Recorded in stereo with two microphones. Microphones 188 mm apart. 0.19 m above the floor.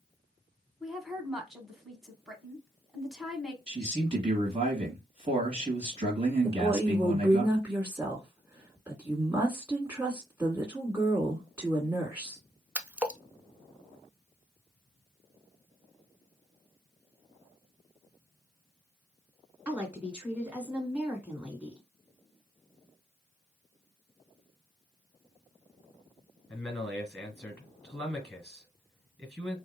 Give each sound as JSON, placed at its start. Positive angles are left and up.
{"t": 0.8, "sound": "a woman speaking", "side_deg": 0, "distance_m": 1.1}
{"t": 3.7, "sound": "a man speaking", "side_deg": -30, "distance_m": 1.8}
{"t": 6.4, "sound": "a woman speaking", "side_deg": -10, "distance_m": 1.7}
{"t": 12.8, "sound": "a splash", "side_deg": -5, "distance_m": 0.6}
{"t": 19.6, "sound": "a woman speaking", "side_deg": -5, "distance_m": 2.5}
{"t": 26.5, "sound": "a man speaking", "side_deg": 5, "distance_m": 1.7}